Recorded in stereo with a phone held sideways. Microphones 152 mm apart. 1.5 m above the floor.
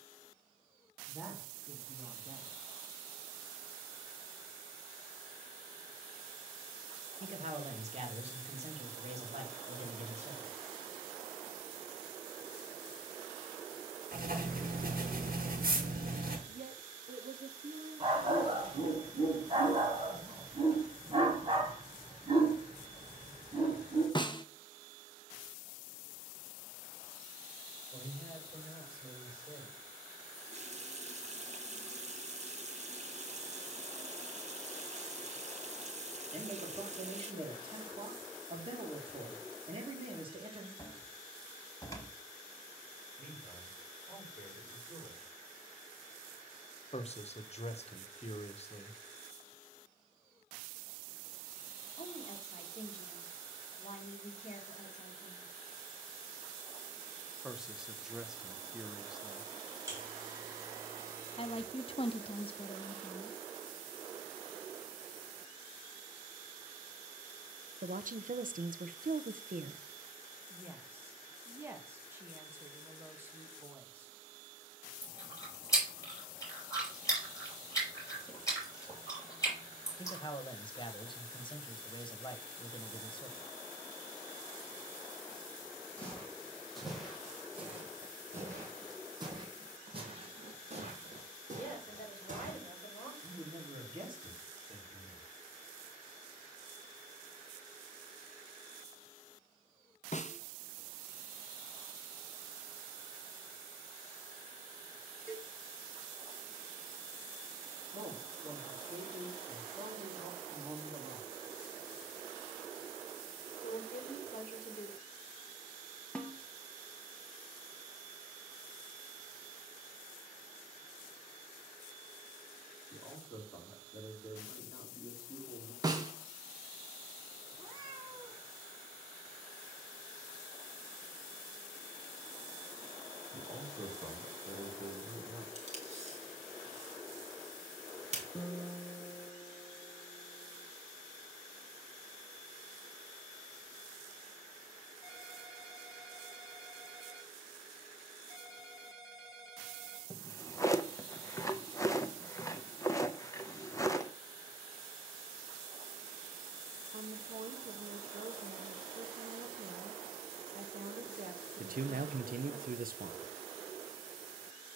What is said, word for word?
That is beyond death. Pica power lens gathers and concenters the rays of light within a given circle. Yet it was a feeling. Well, he had perhaps made a mistake. Then make a proclamation that at ten o'clock, a bell will toll, and every man is to enter. Meantime, all fair is destroyed. Ursus addressed him furiously. Only outside danger. Why need we care for outside danger? Ursus addressed him furiously. I like you twenty times better, my friend. The watching Philistines were filled with fear. Yes, yes, she answered in a low, sweet voice. Pica power lens gathers and concenters the rays of light within a given circle. Yes, and that is wide enough and long. You would never have guessed it, said Peter. Oh, one completely and totally out among the rocks. It will give me pleasure to do it. He also thought that as there might not be a suitable He also thought that as there might not On the point of Miss Rosemary's personal opinion, I found it best. The two now continued through the swamp.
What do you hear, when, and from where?
1.1 s a woman speaking: 15° right (ahead or behind), 2 m
7.2 s a man speaking: 45° right (ahead or behind), 1.8 m
14.1 s writing: 75° right (ahead or behind), 1.6 m
16.5 s a woman speaking: 55° right (ahead or behind), 0.7 m
18.0 s a dog barking: 35° right (ahead or behind), 2.5 m
24.1 s a snare drum: 30° left (ahead or behind), 0.6 m
27.9 s a man speaking: 15° left (ahead or behind), 5 m
30.2 s a running tap: 50° right (ahead or behind), 0.8 m
36.3 s a man speaking: 35° right (ahead or behind), 2.5 m
40.8 s a cupboard door: 20° left (ahead or behind), 1.3 m
43.2 s a man speaking: 10° left (ahead or behind), 4.5 m
46.9 s a man speaking: 45° left (ahead or behind), 0.8 m
52.0 s a woman speaking: 50° left (ahead or behind), 1.8 m
57.4 s a man speaking: 5° right (ahead or behind), 0.9 m
59.9 s a buzzer: 20° right (ahead or behind), 3 m
61.4 s a woman speaking: 40° left (ahead or behind), 0.6 m
67.8 s a woman speaking: 60° right (ahead or behind), 0.6 m
70.5 s a woman speaking: 15° right (ahead or behind), 1.4 m
75.0 s chewing: 20° left (ahead or behind), 5 m
80.0 s a man speaking: 30° left (ahead or behind), 1.0 m
86.0 s footsteps: 10° left (ahead or behind), 3 m; by 92.5 s 60° right (ahead or behind), 3 m
91.5 s a woman speaking: 15° left (ahead or behind), 4.5 m
93.2 s a man speaking: 30° right (ahead or behind), 2.5 m
100.1 s a snare drum: 50° left (ahead or behind), 0.5 m
105.3 s a cowbell: 20° left (ahead or behind), 3 m
107.9 s a man speaking: 35° right (ahead or behind), 2.5 m
113.6 s a woman speaking: 55° left (ahead or behind), 1.7 m
116.2 s a snare drum: 5° left (ahead or behind), 1.0 m
122.9 s a man speaking: 20° left (ahead or behind), 3.5 m
125.8 s a snare drum: 25° right (ahead or behind), 1.0 m
127.5 s a cat meowing: 25° right (ahead or behind), 2.0 m
133.3 s a man speaking: 20° right (ahead or behind), 1.6 m
135.6 s tape being pulled: 45° right (ahead or behind), 2 m
138.3 s a guitar: 10° left (ahead or behind), 0.6 m
145.0 s a ringtone: 25° left (ahead or behind), 3.5 m
150.1 s a drawer: 20° left (ahead or behind), 0.6 m
156.9 s a woman speaking: 75° right (ahead or behind), 1.1 m
161.6 s a man speaking: 70° right (ahead or behind), 0.5 m